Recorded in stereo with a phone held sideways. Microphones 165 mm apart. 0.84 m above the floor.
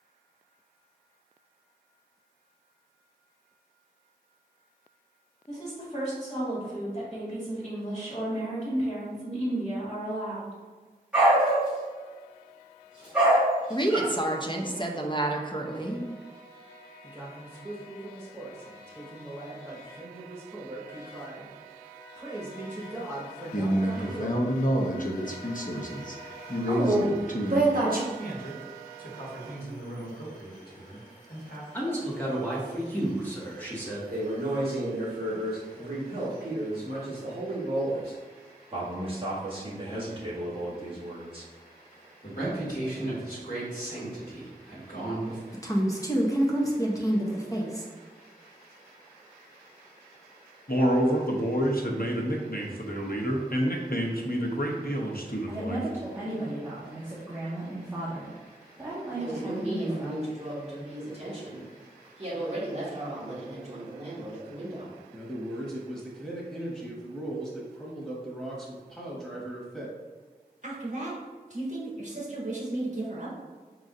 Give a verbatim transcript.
This is the first solid food that babies of English or American parents in India are allowed. "Read it, Sergeant," said the latter curtly. He got him swiftly from his horse, and taking the lad by the hand of his collar, he cried, "Praise be to God for giving you profound knowledge of its resources. He raised him to the Andrew took off the things in the room appropriately to him, and passed. "I must look out a wife for you, sir," she said. They were noisy in their fervors, and repelled Peter as much as the holy rollers. Baba Mustapha seemed to hesitate a little at these words. The reputation of this great sanctity had gone before. At times, too, can a glimpse be obtained of the face. Moreover, the boys had made a nickname for their leader, and nicknames mean a great deal in student life. I never told anybody about them except Grandma and Father. But I might have had me and trying to draw Toby's attention. He had already left our omelet and had joined the landlord at the window. In other words, it was the kinetic energy of the rolls that crumbled up the rocks with the pile driver effect. After that, do you think that your sister wishes me to give her up?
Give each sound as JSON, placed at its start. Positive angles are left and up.
{"t": 5.5, "sound": "a woman speaking", "side_deg": 45, "distance_m": 1.9}
{"t": 11.1, "sound": "a dog barking", "side_deg": -5, "distance_m": 1.9}
{"t": 13.7, "sound": "a woman speaking", "side_deg": 30, "distance_m": 0.5}
{"t": 17.0, "sound": "a man speaking", "side_deg": -15, "distance_m": 0.9}
{"t": 23.5, "sound": "a man speaking", "side_deg": 55, "distance_m": 0.7}
{"t": 26.7, "sound": "a woman speaking", "side_deg": -60, "distance_m": 1.1}
{"t": 28.1, "sound": "a man speaking", "side_deg": 65, "distance_m": 1.3}
{"t": 31.7, "sound": "a man speaking", "side_deg": 10, "distance_m": 1.2}
{"t": 34.1, "sound": "a man speaking", "side_deg": -70, "distance_m": 1.5}
{"t": 38.7, "sound": "a man speaking", "side_deg": -35, "distance_m": 1.6}
{"t": 42.2, "sound": "a man speaking", "side_deg": 55, "distance_m": 1.4}
{"t": 45.5, "sound": "a woman speaking", "side_deg": 20, "distance_m": 0.6}
{"t": 50.7, "sound": "a man speaking", "side_deg": 65, "distance_m": 0.7}
{"t": 55.5, "sound": "a woman speaking", "side_deg": -15, "distance_m": 1.0}
{"t": 59.2, "sound": "a woman speaking", "side_deg": -40, "distance_m": 1.7}
{"t": 65.1, "sound": "a man speaking", "side_deg": 5, "distance_m": 1.1}
{"t": 70.6, "sound": "a woman speaking", "side_deg": -50, "distance_m": 1.3}